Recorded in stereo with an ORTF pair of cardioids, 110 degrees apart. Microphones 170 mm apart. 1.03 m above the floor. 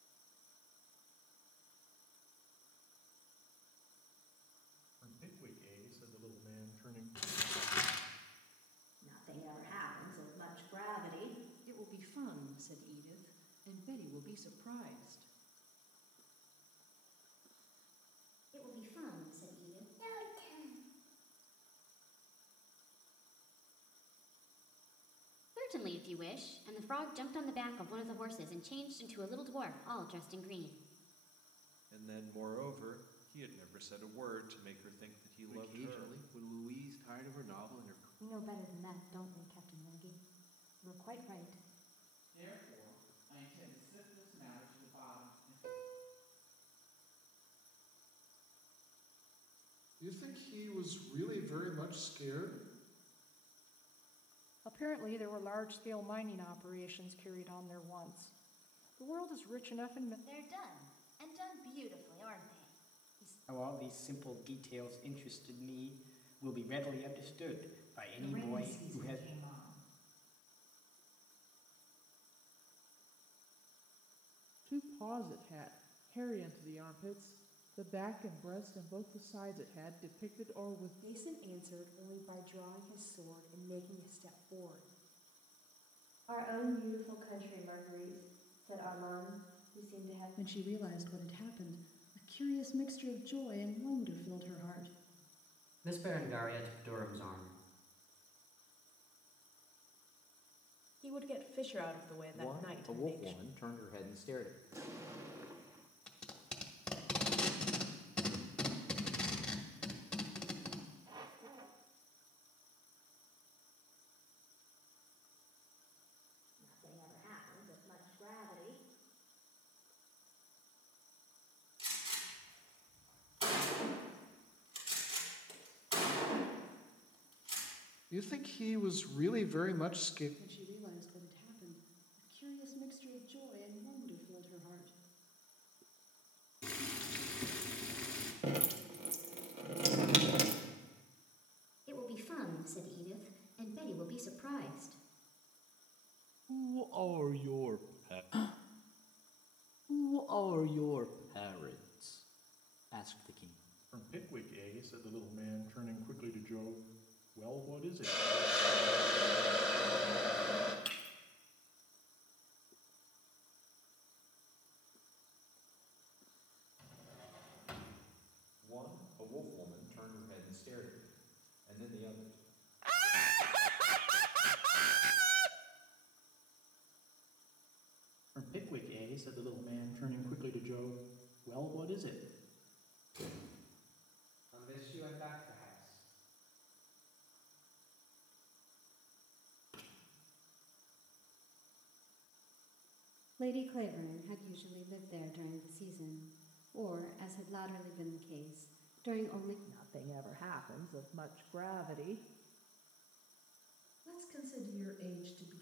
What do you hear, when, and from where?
5.0 s a man speaking: 15° right, 4.5 m; by 7.0 s 5° right, 1.5 m
7.2 s crumpling: 15° left, 1.8 m
9.0 s a woman speaking: 70° right, 3.5 m
11.7 s a woman speaking: 60° right, 1.8 m
18.5 s a woman speaking: 10° right, 3.5 m
20.0 s a child speaking: 15° right, 3.5 m
25.6 s a woman speaking: straight ahead, 1.3 m
31.9 s a man speaking: 65° right, 1.1 m
35.5 s a man speaking: 65° right, 1.2 m
38.2 s a woman speaking: 20° right, 2.5 m
42.3 s a woman speaking: 60° right, 7 m
45.6 s a piano: 55° right, 1.8 m
50.0 s a man speaking: 30° right, 3.5 m
54.6 s a woman speaking: 10° left, 0.7 m
60.3 s a woman speaking: straight ahead, 2 m
63.5 s a man speaking: 5° left, 2 m
68.2 s a woman speaking: 50° right, 5 m
74.7 s a woman speaking: 15° right, 0.5 m
81.0 s a woman speaking: 25° right, 1.5 m
86.3 s a woman speaking: 35° right, 7 m
90.4 s a woman speaking: 15° left, 1.8 m
95.8 s a man speaking: 10° right, 4.5 m
101.0 s a woman speaking: straight ahead, 1.8 m
102.3 s a man speaking: 20° left, 0.7 m
104.6 s an explosion: 15° right, 1.0 m
106.1 s tape being pulled: 5° left, 1.6 m
111.1 s a squeak: 25° right, 0.7 m
116.6 s a woman speaking: 20° right, 3 m
121.8 s a gunshot: 35° right, 5.5 m
128.1 s a man speaking: 5° left, 1.0 m
130.4 s a woman speaking: 25° right, 2.5 m
136.6 s boiling: 5° left, 2.5 m
138.4 s dripping: 40° right, 1.3 m
141.9 s a woman speaking: straight ahead, 3.5 m
146.5 s a man speaking: 45° right, 0.5 m
148.3 s a gasp: 30° left, 0.6 m
149.9 s a man speaking: 25° left, 0.6 m
153.9 s a man speaking: 10° right, 1.9 m
158.0 s a hiss: 5° right, 2 m
160.8 s breaking glass: 5° left, 3.5 m
166.8 s a drawer: 10° right, 3.5 m
168.6 s a man speaking: 40° right, 5.5 m
172.8 s laughter: 60° right, 0.5 m
178.3 s a man speaking: 25° right, 2 m
183.1 s a camera shutter: 25° right, 3.5 m
184.5 s a man speaking: 45° right, 4.5 m
189.7 s writing: 25° right, 3 m
193.4 s a woman speaking: 35° right, 1.6 m
199.7 s a woman speaking: 50° right, 0.6 m
204.1 s a woman speaking: 5° right, 5.5 m